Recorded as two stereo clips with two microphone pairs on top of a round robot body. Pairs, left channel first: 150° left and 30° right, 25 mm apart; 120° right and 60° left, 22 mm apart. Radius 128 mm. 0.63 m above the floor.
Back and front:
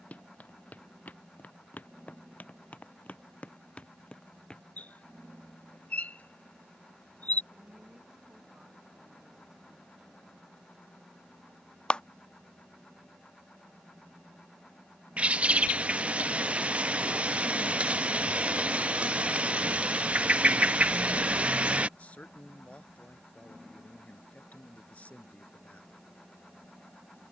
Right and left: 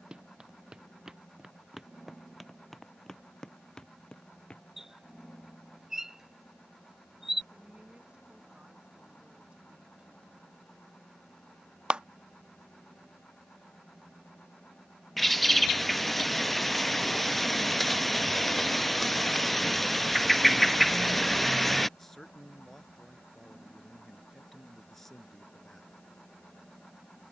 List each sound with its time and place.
0.1 s running footsteps: 120° left; by 4.6 s 160° right
4.8 s a squeak: 135° left
7.5 s a woman speaking: 25° left
11.9 s a clap: 105° left
15.2 s a bird: 35° right
22.0 s a man speaking: 165° left